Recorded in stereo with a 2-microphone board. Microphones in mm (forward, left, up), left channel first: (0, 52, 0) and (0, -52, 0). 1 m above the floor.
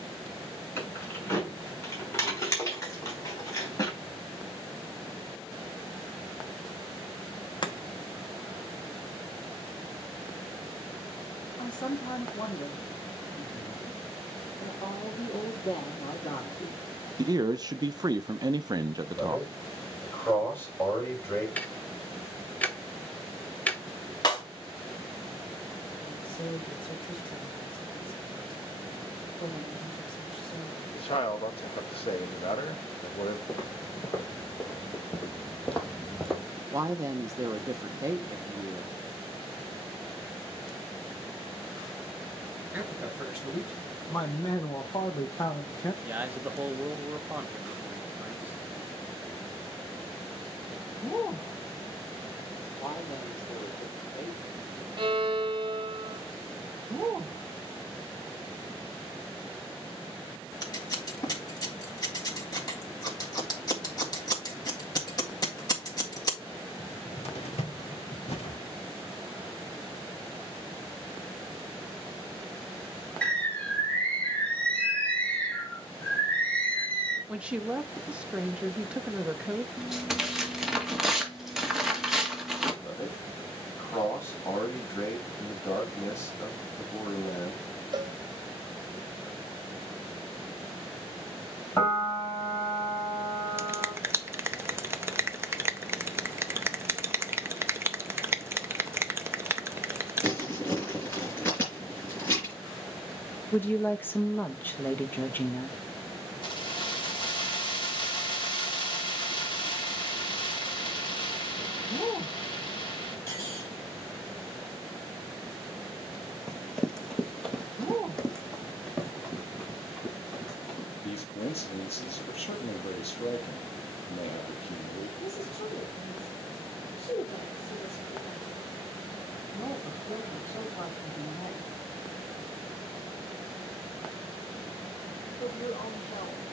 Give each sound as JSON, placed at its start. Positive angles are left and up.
{"t": 0.8, "sound": "keys jangling", "side_deg": 25, "distance_m": 6.0}
{"t": 7.6, "sound": "chopping", "side_deg": 50, "distance_m": 1.0}
{"t": 11.6, "sound": "a man speaking", "side_deg": 50, "distance_m": 2.0}
{"t": 17.2, "sound": "a man speaking", "side_deg": -40, "distance_m": 0.5}
{"t": 19.2, "sound": "a man speaking", "side_deg": 20, "distance_m": 6.0}
{"t": 21.6, "sound": "ticking", "side_deg": 15, "distance_m": 1.1}
{"t": 24.2, "sound": "breaking glass", "side_deg": 40, "distance_m": 3.5}
{"t": 26.0, "sound": "a woman speaking", "side_deg": 60, "distance_m": 3.0}
{"t": 30.9, "sound": "a man speaking", "side_deg": 65, "distance_m": 1.5}
{"t": 33.5, "sound": "footsteps", "side_deg": 35, "distance_m": 3.5}
{"t": 36.7, "sound": "a woman speaking", "side_deg": -30, "distance_m": 0.7}
{"t": 42.7, "sound": "a man speaking", "side_deg": -10, "distance_m": 5.0}
{"t": 44.1, "sound": "a man speaking", "side_deg": 40, "distance_m": 0.9}
{"t": 46.0, "sound": "a man speaking", "side_deg": -20, "distance_m": 0.9}
{"t": 52.8, "sound": "a woman speaking", "side_deg": 45, "distance_m": 3.0}
{"t": 55.0, "sound": "a violin", "side_deg": -50, "distance_m": 0.8}
{"t": 60.6, "sound": "scissors", "side_deg": 40, "distance_m": 1.8}
{"t": 66.8, "sound": "a cupboard door", "side_deg": 85, "distance_m": 2.0}
{"t": 73.2, "sound": "a bird", "side_deg": 15, "distance_m": 2.0}
{"t": 77.3, "sound": "a woman speaking", "side_deg": -10, "distance_m": 0.8}
{"t": 79.8, "sound": "tearing paper", "side_deg": -5, "distance_m": 1.6}
{"t": 82.8, "sound": "a man speaking", "side_deg": 25, "distance_m": 6.0}
{"t": 87.9, "sound": "a cowbell", "side_deg": -45, "distance_m": 0.6}
{"t": 91.8, "sound": "a piano", "side_deg": 20, "distance_m": 6.0}
{"t": 93.6, "sound": "a finger snap", "side_deg": -25, "distance_m": 0.6}
{"t": 100.2, "sound": "crumpling", "side_deg": 20, "distance_m": 5.0}
{"t": 103.5, "sound": "a woman speaking", "side_deg": 20, "distance_m": 1.0}
{"t": 106.4, "sound": "keys jangling", "side_deg": 50, "distance_m": 1.4}
{"t": 113.3, "sound": "cutlery clinking", "side_deg": 25, "distance_m": 4.0}
{"t": 116.5, "sound": "running footsteps", "side_deg": 5, "distance_m": 1.0}
{"t": 121.0, "sound": "a man speaking", "side_deg": 75, "distance_m": 1.4}
{"t": 125.2, "sound": "a woman speaking", "side_deg": 75, "distance_m": 2.5}
{"t": 129.5, "sound": "a woman speaking", "side_deg": 25, "distance_m": 6.0}
{"t": 135.4, "sound": "a woman speaking", "side_deg": 75, "distance_m": 1.5}